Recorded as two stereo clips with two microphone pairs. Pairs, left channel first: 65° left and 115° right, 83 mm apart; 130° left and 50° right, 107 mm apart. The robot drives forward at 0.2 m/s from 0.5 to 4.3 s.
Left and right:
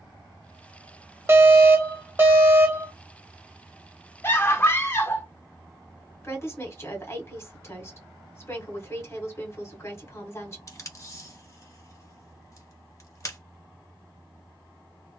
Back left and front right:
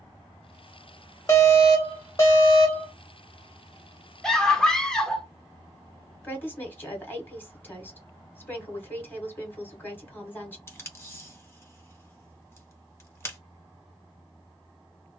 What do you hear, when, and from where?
1.3 s an alarm: 170° right, 0.7 m; by 2.9 s 175° right, 1.0 m
4.2 s a scream: 55° left, 0.8 m
6.2 s a woman speaking: 75° left, 1.4 m
10.7 s tape being pulled: 80° left, 0.7 m